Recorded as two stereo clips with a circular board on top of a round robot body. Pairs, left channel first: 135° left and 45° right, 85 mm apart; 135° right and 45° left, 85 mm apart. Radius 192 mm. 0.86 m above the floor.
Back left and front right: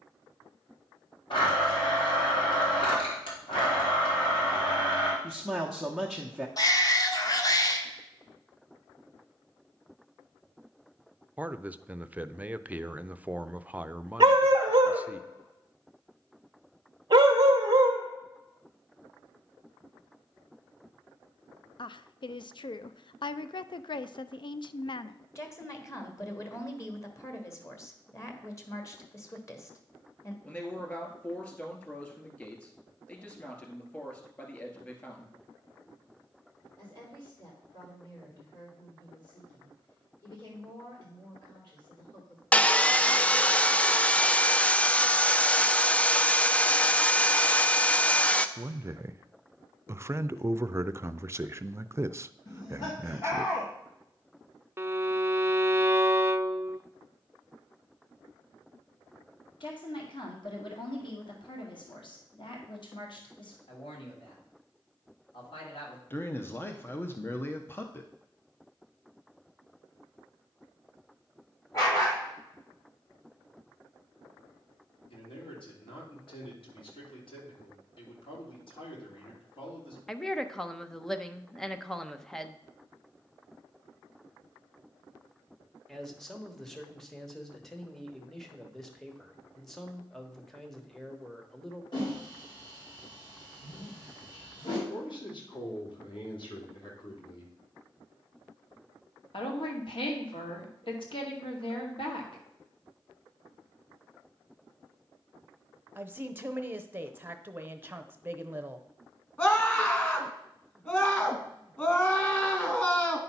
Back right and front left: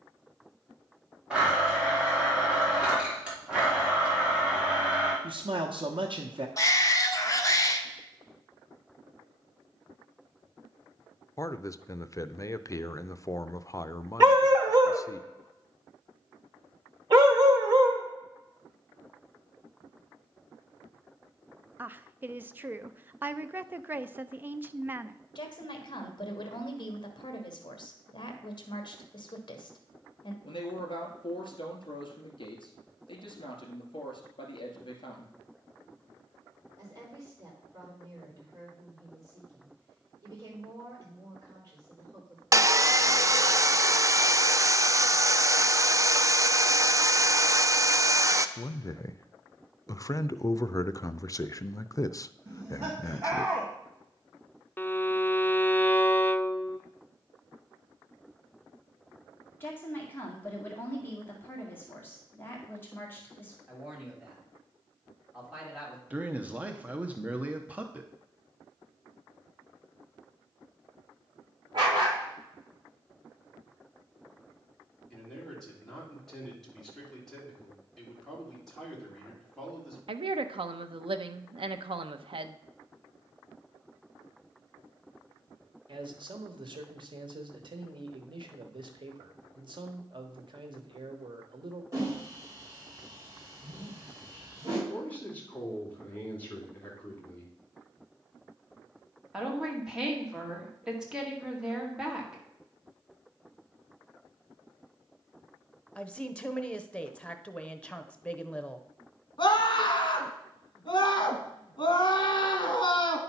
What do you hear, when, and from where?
1.3 s a blender: 120° left, 3.5 m
5.2 s a man speaking: 45° left, 1.2 m
6.6 s a shout: 175° left, 1.3 m
11.4 s a man speaking: 110° right, 0.6 m
14.2 s a dog barking: straight ahead, 0.8 m
21.8 s a woman speaking: 110° left, 0.5 m
25.4 s a woman speaking: 170° right, 1.6 m
30.4 s a man speaking: 155° right, 2 m
36.8 s a woman speaking: 95° left, 4 m
42.5 s sawing: 70° left, 0.6 m
48.6 s a man speaking: 95° right, 0.5 m
52.5 s laughter: 100° left, 2 m
54.8 s a violin: 85° right, 0.6 m
59.6 s a woman speaking: 160° left, 2 m
63.7 s a man speaking: 125° left, 3.5 m
66.1 s a man speaking: 100° left, 1.0 m
71.7 s a dog barking: 85° left, 2 m
75.1 s a man speaking: 140° left, 3 m
80.1 s a woman speaking: 50° left, 0.7 m
85.9 s a man speaking: 50° left, 1.5 m
91.9 s a whoosh: 100° left, 4 m
94.9 s a man speaking: 155° left, 3 m
99.3 s a woman speaking: 125° left, 2 m
106.0 s a woman speaking: 75° right, 0.9 m
109.4 s a scream: 160° right, 2 m